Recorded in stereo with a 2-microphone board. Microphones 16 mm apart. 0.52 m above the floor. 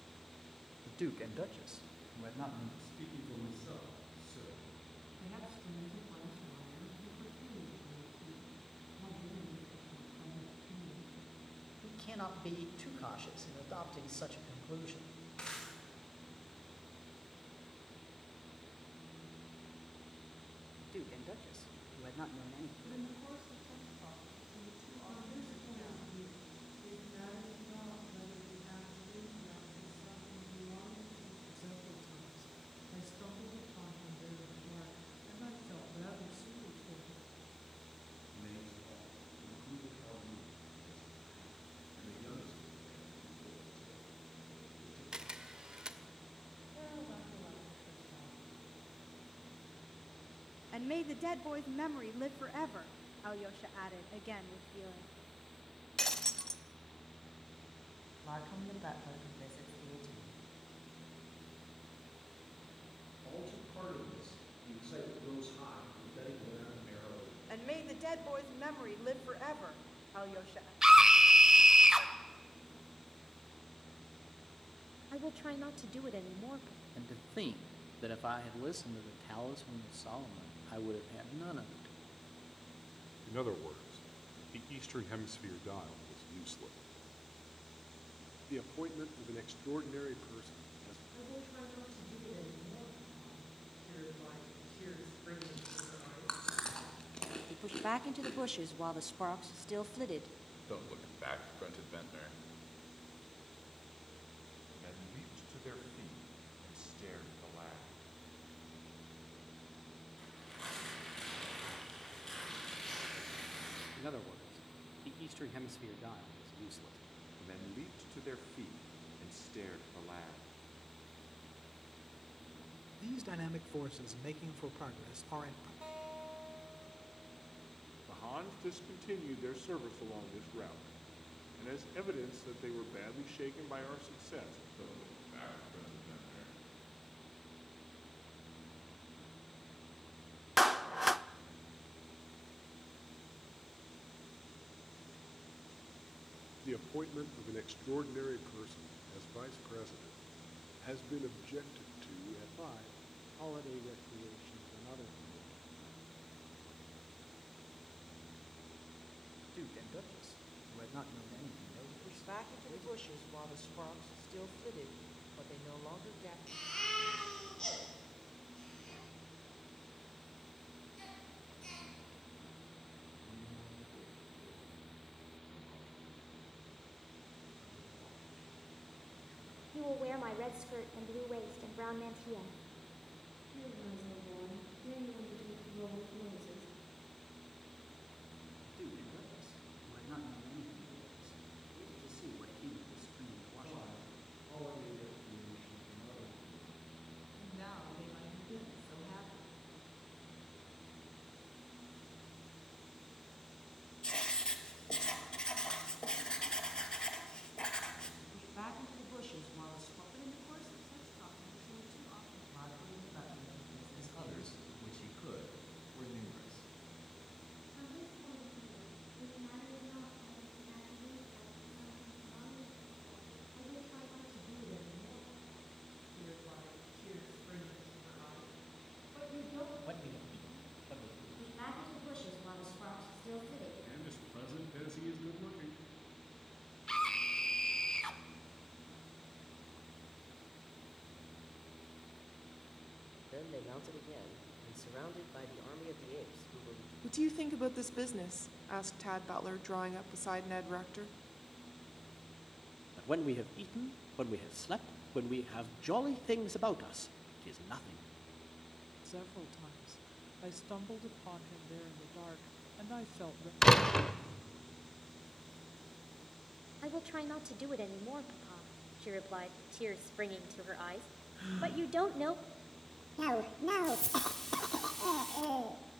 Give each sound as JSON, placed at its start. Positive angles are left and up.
{"t": 0.9, "sound": "a man speaking", "side_deg": -20, "distance_m": 1.1}
{"t": 2.8, "sound": "a man speaking", "side_deg": 35, "distance_m": 8.0}
{"t": 5.2, "sound": "a woman speaking", "side_deg": -65, "distance_m": 6.5}
{"t": 11.8, "sound": "a man speaking", "side_deg": 50, "distance_m": 3.0}
{"t": 15.4, "sound": "breaking glass", "side_deg": 75, "distance_m": 8.5}
{"t": 20.8, "sound": "a man speaking", "side_deg": 50, "distance_m": 1.6}
{"t": 22.8, "sound": "a woman speaking", "side_deg": -65, "distance_m": 3.5}
{"t": 25.1, "sound": "a woman speaking", "side_deg": 40, "distance_m": 10.0}
{"t": 31.6, "sound": "a woman speaking", "side_deg": 5, "distance_m": 5.5}
{"t": 38.3, "sound": "a man speaking", "side_deg": 80, "distance_m": 7.5}
{"t": 45.1, "sound": "a camera shutter", "side_deg": -55, "distance_m": 1.7}
{"t": 46.8, "sound": "a woman speaking", "side_deg": 45, "distance_m": 3.5}
{"t": 50.7, "sound": "a woman speaking", "side_deg": 20, "distance_m": 0.8}
{"t": 56.0, "sound": "breaking glass", "side_deg": 40, "distance_m": 1.3}
{"t": 58.2, "sound": "a woman speaking", "side_deg": 45, "distance_m": 3.5}
{"t": 63.2, "sound": "a man speaking", "side_deg": 55, "distance_m": 9.5}
{"t": 67.5, "sound": "a woman speaking", "side_deg": 20, "distance_m": 1.9}
{"t": 70.8, "sound": "a scream", "side_deg": -35, "distance_m": 2.0}
{"t": 75.1, "sound": "a woman speaking", "side_deg": -30, "distance_m": 0.8}
{"t": 77.0, "sound": "a man speaking", "side_deg": 20, "distance_m": 1.0}
{"t": 83.3, "sound": "a man speaking", "side_deg": 35, "distance_m": 1.2}
{"t": 88.5, "sound": "a man speaking", "side_deg": 20, "distance_m": 1.1}
{"t": 91.1, "sound": "a woman speaking", "side_deg": 70, "distance_m": 9.0}
{"t": 95.4, "sound": "chewing", "side_deg": 55, "distance_m": 3.5}
{"t": 97.5, "sound": "a woman speaking", "side_deg": -15, "distance_m": 1.0}
{"t": 100.7, "sound": "a man speaking", "side_deg": 30, "distance_m": 2.5}
{"t": 104.8, "sound": "a man speaking", "side_deg": -60, "distance_m": 2.5}
{"t": 110.2, "sound": "tearing paper", "side_deg": 35, "distance_m": 9.5}
{"t": 114.0, "sound": "a man speaking", "side_deg": -5, "distance_m": 1.3}
{"t": 117.4, "sound": "a man speaking", "side_deg": 0, "distance_m": 1.4}
{"t": 123.0, "sound": "a man speaking", "side_deg": -40, "distance_m": 1.1}
{"t": 125.8, "sound": "a guitar", "side_deg": -80, "distance_m": 2.5}
{"t": 128.1, "sound": "a man speaking", "side_deg": -30, "distance_m": 1.5}
{"t": 134.8, "sound": "a man speaking", "side_deg": 40, "distance_m": 9.0}
{"t": 140.6, "sound": "a clap", "side_deg": -5, "distance_m": 0.6}
{"t": 146.6, "sound": "a man speaking", "side_deg": 20, "distance_m": 1.0}
{"t": 152.6, "sound": "a man speaking", "side_deg": -20, "distance_m": 0.9}
{"t": 159.4, "sound": "a man speaking", "side_deg": -20, "distance_m": 1.6}
{"t": 161.9, "sound": "a woman speaking", "side_deg": 55, "distance_m": 1.7}
{"t": 166.5, "sound": "a baby crying", "side_deg": 50, "distance_m": 7.5}
{"t": 173.2, "sound": "a man speaking", "side_deg": 35, "distance_m": 8.0}
{"t": 179.7, "sound": "a woman speaking", "side_deg": -55, "distance_m": 1.4}
{"t": 183.5, "sound": "a woman speaking", "side_deg": 0, "distance_m": 7.5}
{"t": 188.7, "sound": "a man speaking", "side_deg": -60, "distance_m": 4.5}
{"t": 193.6, "sound": "a man speaking", "side_deg": 75, "distance_m": 8.0}
{"t": 197.4, "sound": "a woman speaking", "side_deg": 25, "distance_m": 6.0}
{"t": 204.0, "sound": "writing", "side_deg": 65, "distance_m": 2.5}
{"t": 208.2, "sound": "a woman speaking", "side_deg": 25, "distance_m": 4.5}
{"t": 210.1, "sound": "a woman speaking", "side_deg": 35, "distance_m": 4.5}
{"t": 212.5, "sound": "a woman speaking", "side_deg": -50, "distance_m": 6.0}
{"t": 214.0, "sound": "a man speaking", "side_deg": 70, "distance_m": 4.0}
{"t": 217.8, "sound": "a woman speaking", "side_deg": 5, "distance_m": 5.5}
{"t": 223.6, "sound": "a woman speaking", "side_deg": -20, "distance_m": 4.5}
{"t": 229.7, "sound": "a man speaking", "side_deg": 45, "distance_m": 3.0}
{"t": 231.3, "sound": "a woman speaking", "side_deg": 50, "distance_m": 7.5}
{"t": 233.8, "sound": "a man speaking", "side_deg": 40, "distance_m": 5.5}
{"t": 236.9, "sound": "a scream", "side_deg": 50, "distance_m": 1.7}
{"t": 243.3, "sound": "a man speaking", "side_deg": 40, "distance_m": 1.9}
{"t": 247.0, "sound": "a woman speaking", "side_deg": 35, "distance_m": 0.9}
{"t": 253.0, "sound": "a man speaking", "side_deg": 35, "distance_m": 0.8}
{"t": 259.1, "sound": "a woman speaking", "side_deg": -30, "distance_m": 0.7}
{"t": 263.6, "sound": "a door slam", "side_deg": 35, "distance_m": 1.2}
{"t": 266.8, "sound": "a woman speaking", "side_deg": -45, "distance_m": 1.0}
{"t": 271.4, "sound": "a gasp", "side_deg": 5, "distance_m": 6.0}
{"t": 273.2, "sound": "a cough", "side_deg": 25, "distance_m": 1.0}